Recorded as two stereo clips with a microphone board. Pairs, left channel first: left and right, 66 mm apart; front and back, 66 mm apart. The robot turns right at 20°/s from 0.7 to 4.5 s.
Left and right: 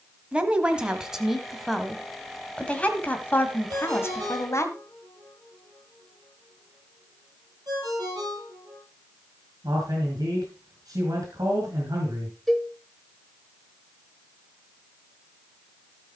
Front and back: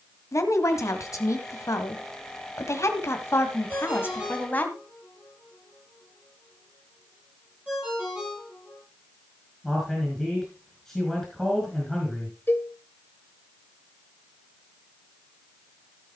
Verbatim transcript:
Then they went out to meet the foe, but they hadn't got far from the palace before the lad Often, indeed, she went cold and hungry.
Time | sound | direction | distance
0.3 | a woman speaking | 20° right | 1.8 m
3.7 | a ringtone | 125° right | 6 m
9.6 | a man speaking | 90° right | 4.5 m
12.5 | a cowbell | 5° left | 1.7 m